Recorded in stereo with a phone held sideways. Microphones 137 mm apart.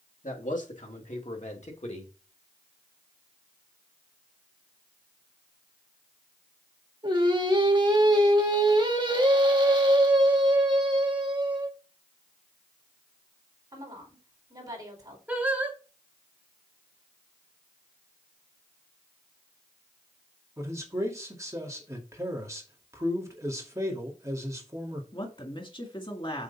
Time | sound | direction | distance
0.2 | a man speaking | 75° left (ahead or behind) | 2.5 m
7.0 | singing | 35° right (ahead or behind) | 1.5 m
13.7 | a woman speaking | 30° right (ahead or behind) | 4.5 m
15.3 | singing | 10° right (ahead or behind) | 1.4 m
20.6 | a man speaking | 25° right (ahead or behind) | 2 m
25.1 | a woman speaking | 40° left (ahead or behind) | 2.0 m